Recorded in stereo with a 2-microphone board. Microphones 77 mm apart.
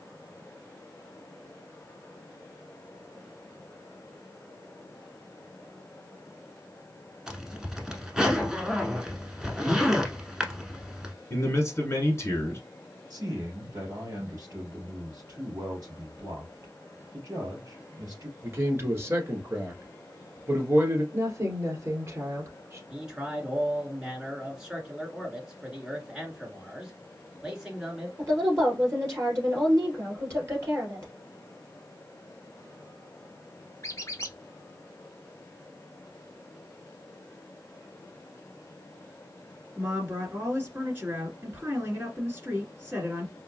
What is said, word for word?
In the midst of many tears, seeing that I understood the news too well to be bluffed, the judge, Mister He came to a second crack, but avoided it. Nothing, nothing, child. He tried all manner of circular orbits for the Earth and for Mars, placing them in... The little boat was in the charge of an old Negro who took good care of it. Mom brought all his furniture out and, piling it up in the street, set it on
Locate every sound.
7.3 s a zipper: 5° right (ahead or behind), 0.8 m
11.3 s a man speaking: 30° left (ahead or behind), 1.6 m
13.1 s a man speaking: 50° right (ahead or behind), 3 m
18.4 s a man speaking: 35° right (ahead or behind), 1.3 m
21.1 s a woman speaking: 40° right (ahead or behind), 1.9 m
22.9 s a man speaking: 10° right (ahead or behind), 1.5 m
28.2 s a woman speaking: 40° right (ahead or behind), 2.5 m
33.8 s a squeak: 45° left (ahead or behind), 0.8 m
39.8 s a woman speaking: 25° right (ahead or behind), 1.8 m